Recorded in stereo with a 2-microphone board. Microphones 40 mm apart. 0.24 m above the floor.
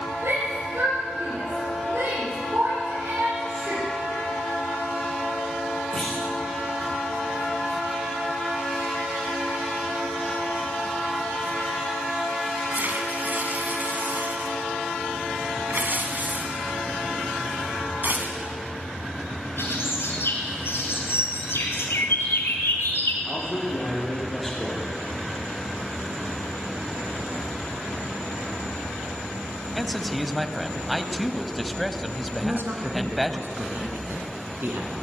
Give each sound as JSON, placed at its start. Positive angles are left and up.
{"t": 0.2, "sound": "a shout", "side_deg": -80, "distance_m": 8.5}
{"t": 5.9, "sound": "a clunk", "side_deg": 10, "distance_m": 8.0}
{"t": 12.7, "sound": "tearing paper", "side_deg": -55, "distance_m": 2.5}
{"t": 19.6, "sound": "a bird", "side_deg": 75, "distance_m": 3.5}
{"t": 23.2, "sound": "a man speaking", "side_deg": 10, "distance_m": 7.5}
{"t": 29.8, "sound": "a man speaking", "side_deg": 0, "distance_m": 1.1}
{"t": 32.4, "sound": "a man speaking", "side_deg": -65, "distance_m": 2.5}